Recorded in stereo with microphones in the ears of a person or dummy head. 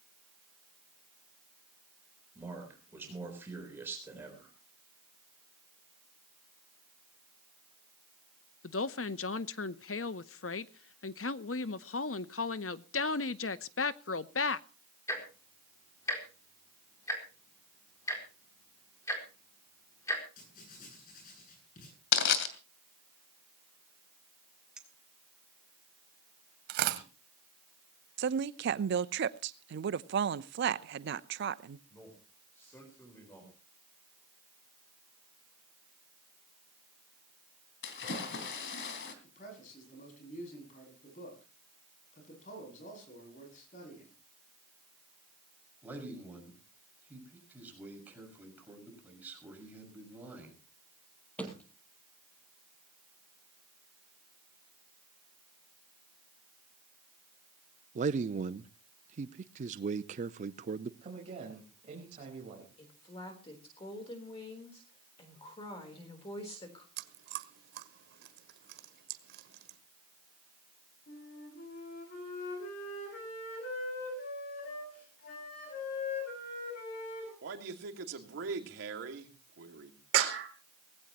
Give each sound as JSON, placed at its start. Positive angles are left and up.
{"t": 2.4, "sound": "a man speaking", "side_deg": -15, "distance_m": 4.0}
{"t": 8.6, "sound": "a woman speaking", "side_deg": 75, "distance_m": 0.8}
{"t": 15.1, "sound": "ticking", "side_deg": 20, "distance_m": 4.0}
{"t": 20.4, "sound": "writing", "side_deg": 55, "distance_m": 9.5}
{"t": 22.1, "sound": "crushing", "side_deg": 70, "distance_m": 2.0}
{"t": 24.8, "sound": "a clink", "side_deg": -5, "distance_m": 2.0}
{"t": 26.7, "sound": "tearing paper", "side_deg": -60, "distance_m": 1.8}
{"t": 28.2, "sound": "a woman speaking", "side_deg": -60, "distance_m": 0.7}
{"t": 31.9, "sound": "a man speaking", "side_deg": 15, "distance_m": 4.5}
{"t": 37.8, "sound": "a splash", "side_deg": 75, "distance_m": 3.0}
{"t": 39.2, "sound": "a man speaking", "side_deg": 50, "distance_m": 8.0}
{"t": 45.8, "sound": "a man speaking", "side_deg": -10, "distance_m": 6.5}
{"t": 51.4, "sound": "a thud", "side_deg": 10, "distance_m": 2.5}
{"t": 58.0, "sound": "a man speaking", "side_deg": -40, "distance_m": 0.5}
{"t": 61.0, "sound": "a man speaking", "side_deg": -45, "distance_m": 4.5}
{"t": 62.8, "sound": "a woman speaking", "side_deg": 30, "distance_m": 4.0}
{"t": 67.0, "sound": "chewing", "side_deg": -65, "distance_m": 1.5}
{"t": 71.1, "sound": "a flute", "side_deg": 70, "distance_m": 7.0}
{"t": 77.4, "sound": "a man speaking", "side_deg": -70, "distance_m": 2.5}
{"t": 80.1, "sound": "a clap", "side_deg": -85, "distance_m": 3.5}